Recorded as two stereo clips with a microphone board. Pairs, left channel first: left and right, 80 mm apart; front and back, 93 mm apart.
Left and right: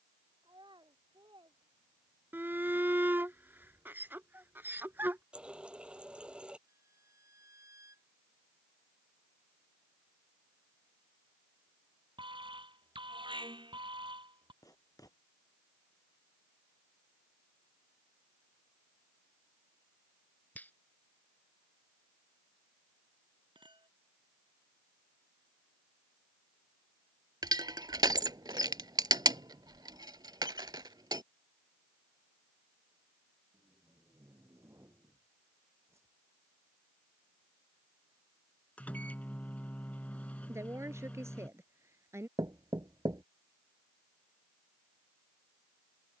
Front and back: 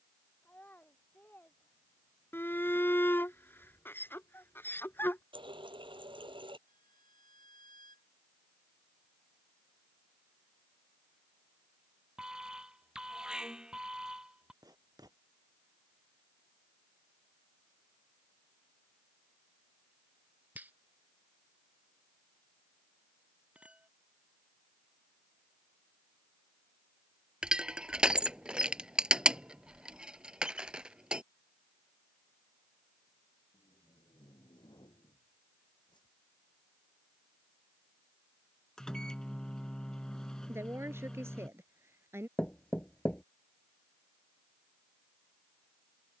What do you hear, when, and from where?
0.4 s a child speaking: 70° right
2.3 s a shout: 45° right
5.3 s a running tap: 165° right
6.7 s a violin: 40° right
12.2 s an alarm: 100° right
14.6 s writing: 135° left
20.6 s a finger snap: 130° left
23.6 s a clink: 105° right
27.4 s crushing: 100° right
33.5 s tape being pulled: 35° right
38.8 s a microwave: 70° left
40.5 s a woman speaking: 130° right
42.4 s knocking: 75° right